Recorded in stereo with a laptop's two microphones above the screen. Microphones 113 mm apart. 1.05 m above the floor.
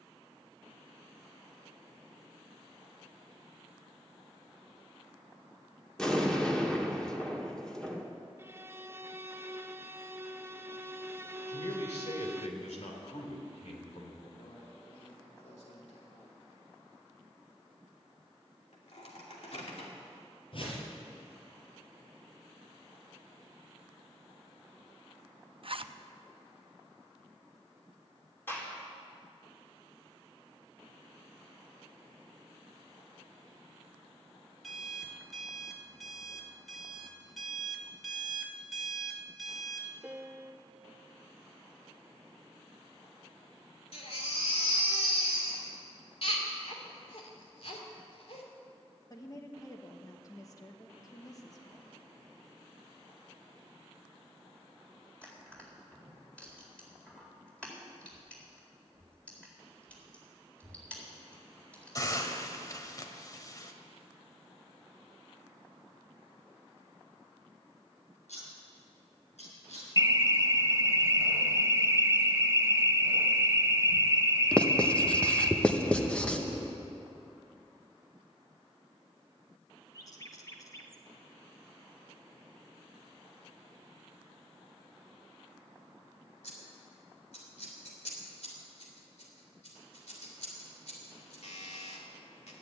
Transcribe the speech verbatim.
To merely say a thing is not proving king queen. Alright, let me close the tab. But he made it payable not to Mister but to Missus Quinn.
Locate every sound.
6.0 s an explosion: 5° left (ahead or behind), 2 m
8.4 s a violin: 20° right (ahead or behind), 0.6 m
11.5 s a man speaking: 90° left, 3 m
14.4 s a microwave: 70° left (ahead or behind), 2.5 m
20.5 s a whoosh: 55° left (ahead or behind), 4 m
25.6 s a zipper: 55° right (ahead or behind), 0.6 m
28.5 s a gunshot: 20° left (ahead or behind), 4 m
34.6 s an alarm clock: centre (ahead or behind), 1.9 m
40.0 s a piano: 20° right (ahead or behind), 0.5 m
43.9 s a baby crying: 60° left (ahead or behind), 2.5 m
49.1 s a woman speaking: 35° left (ahead or behind), 1.2 m
55.2 s crushing: 10° left (ahead or behind), 4 m
62.0 s a hiss: 30° left (ahead or behind), 1.5 m
68.3 s scissors: 85° left, 6 m
70.0 s an alarm: 30° right (ahead or behind), 2 m
74.5 s writing: 10° left (ahead or behind), 0.7 m
79.9 s a bird: 30° left (ahead or behind), 1.0 m
86.4 s scissors: 80° left, 3 m
91.4 s a doorbell: 75° left (ahead or behind), 2 m